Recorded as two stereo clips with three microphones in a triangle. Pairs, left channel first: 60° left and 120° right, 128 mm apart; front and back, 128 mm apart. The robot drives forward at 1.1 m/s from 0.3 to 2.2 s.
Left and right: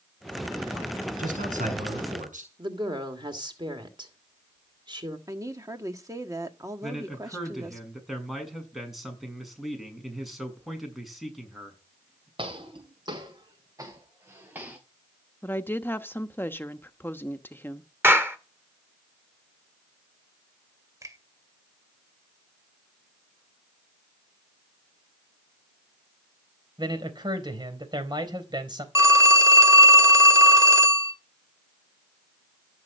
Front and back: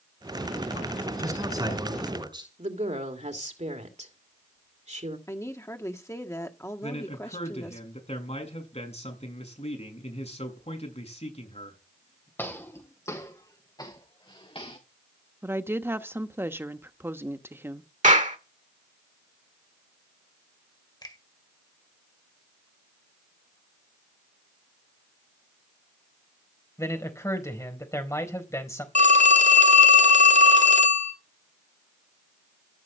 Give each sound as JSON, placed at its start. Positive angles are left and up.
{"t": 1.2, "sound": "a man speaking", "azimuth_deg": -115, "distance_m": 5.5}
{"t": 2.6, "sound": "a woman speaking", "azimuth_deg": -170, "distance_m": 2.5}
{"t": 5.3, "sound": "a woman speaking", "azimuth_deg": -60, "distance_m": 1.6}
{"t": 6.8, "sound": "a man speaking", "azimuth_deg": -30, "distance_m": 6.0}
{"t": 12.4, "sound": "footsteps", "azimuth_deg": -75, "distance_m": 5.0}
{"t": 15.4, "sound": "a woman speaking", "azimuth_deg": 120, "distance_m": 0.9}
{"t": 18.0, "sound": "a clap", "azimuth_deg": 170, "distance_m": 1.7}
{"t": 21.0, "sound": "a finger snap", "azimuth_deg": -55, "distance_m": 2.0}
{"t": 26.8, "sound": "a man speaking", "azimuth_deg": -65, "distance_m": 4.0}
{"t": 28.9, "sound": "a phone ringing", "azimuth_deg": 175, "distance_m": 2.0}